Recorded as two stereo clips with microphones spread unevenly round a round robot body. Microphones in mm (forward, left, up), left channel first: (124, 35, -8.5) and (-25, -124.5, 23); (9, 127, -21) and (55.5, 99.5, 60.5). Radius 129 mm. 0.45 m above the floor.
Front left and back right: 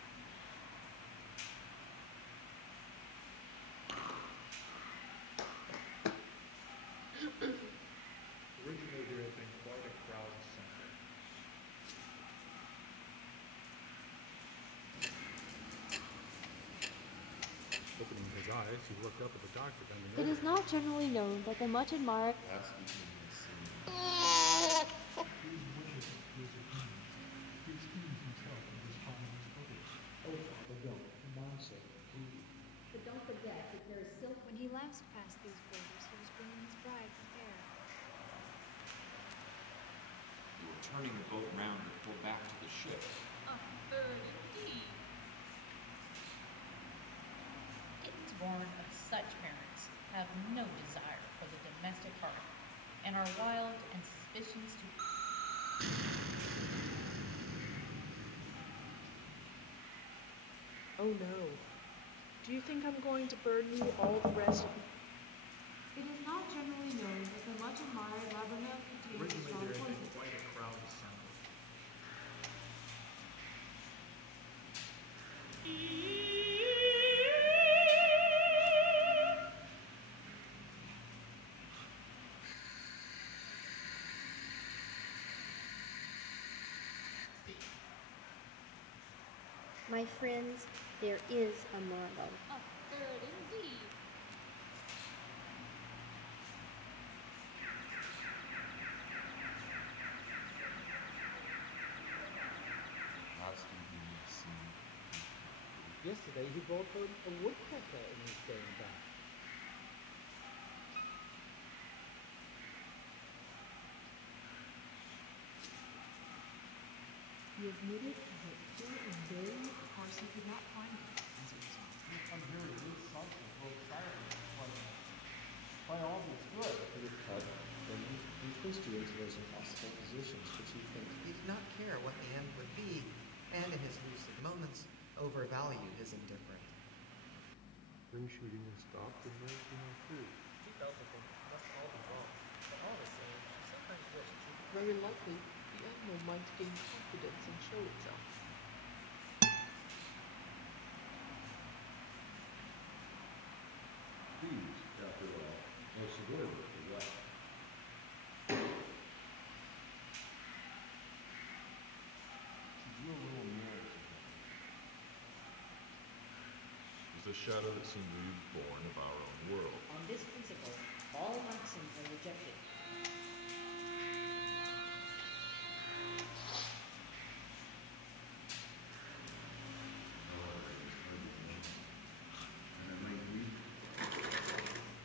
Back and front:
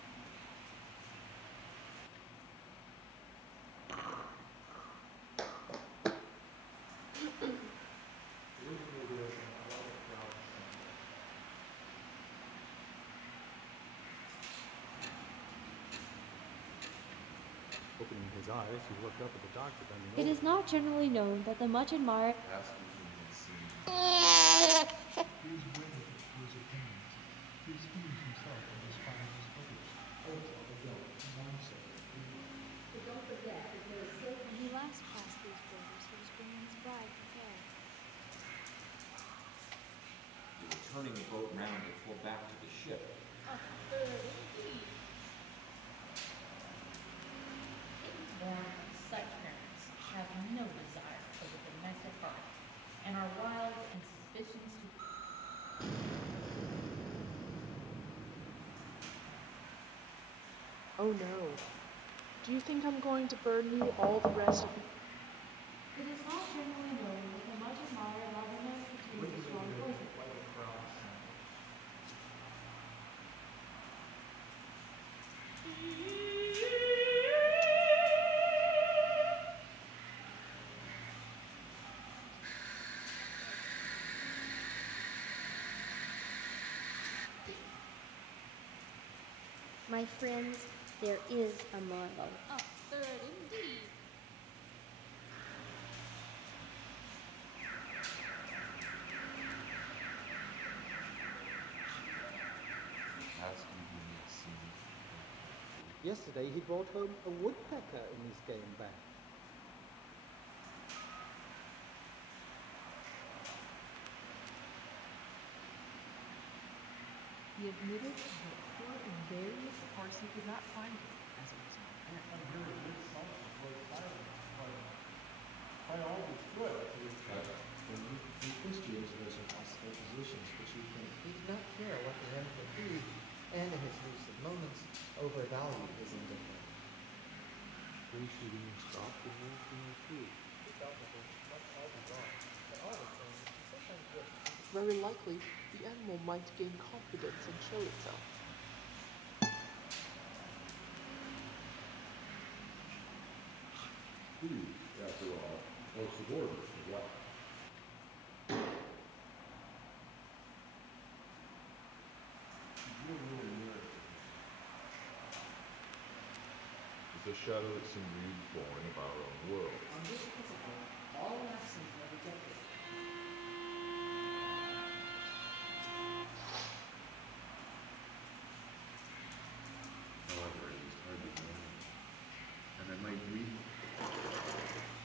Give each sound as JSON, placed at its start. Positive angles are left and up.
{"t": 3.9, "sound": "chewing", "azimuth_deg": -70, "distance_m": 9.0}
{"t": 5.4, "sound": "footsteps", "azimuth_deg": 45, "distance_m": 1.5}
{"t": 7.1, "sound": "throat clearing", "azimuth_deg": -135, "distance_m": 1.2}
{"t": 8.6, "sound": "a man speaking", "azimuth_deg": -40, "distance_m": 7.5}
{"t": 14.9, "sound": "ticking", "azimuth_deg": -45, "distance_m": 2.0}
{"t": 18.0, "sound": "a man speaking", "azimuth_deg": -150, "distance_m": 0.9}
{"t": 20.2, "sound": "a woman speaking", "azimuth_deg": 25, "distance_m": 0.8}
{"t": 22.4, "sound": "a man speaking", "azimuth_deg": -5, "distance_m": 7.5}
{"t": 23.9, "sound": "a baby crying", "azimuth_deg": 130, "distance_m": 0.8}
{"t": 25.4, "sound": "a man speaking", "azimuth_deg": 150, "distance_m": 3.5}
{"t": 30.2, "sound": "a man speaking", "azimuth_deg": -20, "distance_m": 9.5}
{"t": 32.9, "sound": "a woman speaking", "azimuth_deg": -20, "distance_m": 6.0}
{"t": 34.5, "sound": "a woman speaking", "azimuth_deg": 20, "distance_m": 1.7}
{"t": 40.6, "sound": "a man speaking", "azimuth_deg": -75, "distance_m": 4.0}
{"t": 43.5, "sound": "a woman speaking", "azimuth_deg": -120, "distance_m": 2.5}
{"t": 48.0, "sound": "a woman speaking", "azimuth_deg": -80, "distance_m": 3.0}
{"t": 55.0, "sound": "an explosion", "azimuth_deg": -105, "distance_m": 1.2}
{"t": 61.0, "sound": "a woman speaking", "azimuth_deg": 50, "distance_m": 1.2}
{"t": 63.8, "sound": "knocking", "azimuth_deg": 160, "distance_m": 2.0}
{"t": 66.0, "sound": "a woman speaking", "azimuth_deg": -35, "distance_m": 5.5}
{"t": 69.1, "sound": "a man speaking", "azimuth_deg": -45, "distance_m": 6.5}
{"t": 75.7, "sound": "singing", "azimuth_deg": -80, "distance_m": 3.5}
{"t": 82.4, "sound": "crushing", "azimuth_deg": 70, "distance_m": 3.0}
{"t": 87.4, "sound": "whispering", "azimuth_deg": 60, "distance_m": 2.5}
{"t": 89.9, "sound": "a woman speaking", "azimuth_deg": -130, "distance_m": 0.7}
{"t": 92.5, "sound": "a woman speaking", "azimuth_deg": 165, "distance_m": 1.3}
{"t": 97.5, "sound": "an alarm", "azimuth_deg": -65, "distance_m": 10.0}
{"t": 103.3, "sound": "a man speaking", "azimuth_deg": -15, "distance_m": 3.5}
{"t": 106.0, "sound": "a man speaking", "azimuth_deg": 65, "distance_m": 1.1}
{"t": 111.0, "sound": "a piano", "azimuth_deg": -85, "distance_m": 5.0}
{"t": 117.6, "sound": "a woman speaking", "azimuth_deg": 150, "distance_m": 4.5}
{"t": 119.8, "sound": "a woman speaking", "azimuth_deg": 50, "distance_m": 3.5}
{"t": 122.3, "sound": "a man speaking", "azimuth_deg": -20, "distance_m": 3.5}
{"t": 126.9, "sound": "a man speaking", "azimuth_deg": -25, "distance_m": 8.0}
{"t": 131.2, "sound": "a man speaking", "azimuth_deg": -120, "distance_m": 2.5}
{"t": 138.1, "sound": "a man speaking", "azimuth_deg": -160, "distance_m": 1.4}
{"t": 140.6, "sound": "a man speaking", "azimuth_deg": -100, "distance_m": 2.0}
{"t": 144.7, "sound": "a woman speaking", "azimuth_deg": 50, "distance_m": 1.1}
{"t": 149.4, "sound": "a guitar", "azimuth_deg": -135, "distance_m": 0.7}
{"t": 154.4, "sound": "a man speaking", "azimuth_deg": -100, "distance_m": 8.5}
{"t": 158.5, "sound": "a door slam", "azimuth_deg": -55, "distance_m": 5.5}
{"t": 162.8, "sound": "a man speaking", "azimuth_deg": -20, "distance_m": 3.0}
{"t": 167.1, "sound": "a man speaking", "azimuth_deg": -150, "distance_m": 1.5}
{"t": 169.9, "sound": "a man speaking", "azimuth_deg": -45, "distance_m": 8.5}
{"t": 172.6, "sound": "a violin", "azimuth_deg": -165, "distance_m": 1.9}
{"t": 176.3, "sound": "tearing paper", "azimuth_deg": -20, "distance_m": 6.0}
{"t": 180.3, "sound": "a man speaking", "azimuth_deg": 45, "distance_m": 8.0}
{"t": 183.6, "sound": "a drawer", "azimuth_deg": -90, "distance_m": 3.5}